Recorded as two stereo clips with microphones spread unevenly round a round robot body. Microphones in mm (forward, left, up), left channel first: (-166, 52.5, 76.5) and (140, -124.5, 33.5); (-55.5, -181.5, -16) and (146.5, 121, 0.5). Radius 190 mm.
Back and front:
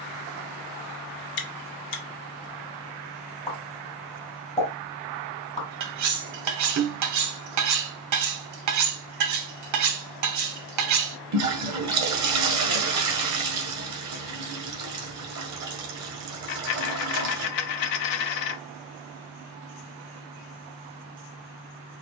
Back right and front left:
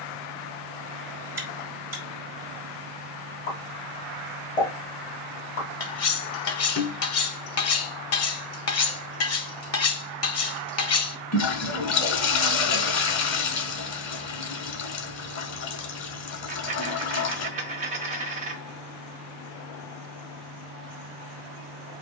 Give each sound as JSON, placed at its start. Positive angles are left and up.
{"t": 1.4, "sound": "chewing", "azimuth_deg": 140, "distance_m": 1.2}
{"t": 3.5, "sound": "a pop", "azimuth_deg": -130, "distance_m": 3.5}
{"t": 5.8, "sound": "cutlery clinking", "azimuth_deg": -70, "distance_m": 1.0}
{"t": 11.3, "sound": "a toilet flushing", "azimuth_deg": -75, "distance_m": 1.4}
{"t": 16.5, "sound": "a dropped coin", "azimuth_deg": 130, "distance_m": 0.6}